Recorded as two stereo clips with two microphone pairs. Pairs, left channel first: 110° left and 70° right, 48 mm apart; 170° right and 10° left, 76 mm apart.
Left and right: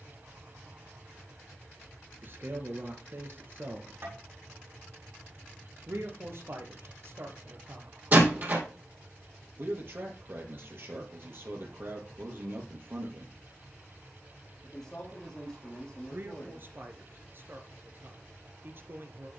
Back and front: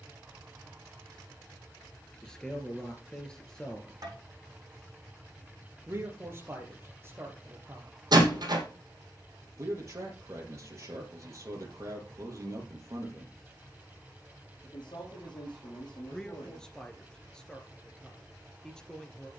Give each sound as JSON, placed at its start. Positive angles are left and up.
{"t": 2.2, "sound": "a man speaking", "azimuth_deg": -90, "distance_m": 2.5}
{"t": 4.0, "sound": "tapping", "azimuth_deg": -35, "distance_m": 7.5}
{"t": 5.9, "sound": "a man speaking", "azimuth_deg": -45, "distance_m": 3.0}
{"t": 8.1, "sound": "a door slam", "azimuth_deg": -20, "distance_m": 4.0}
{"t": 9.6, "sound": "a man speaking", "azimuth_deg": -35, "distance_m": 4.0}
{"t": 14.6, "sound": "a man speaking", "azimuth_deg": 175, "distance_m": 4.5}
{"t": 16.1, "sound": "a man speaking", "azimuth_deg": -90, "distance_m": 2.0}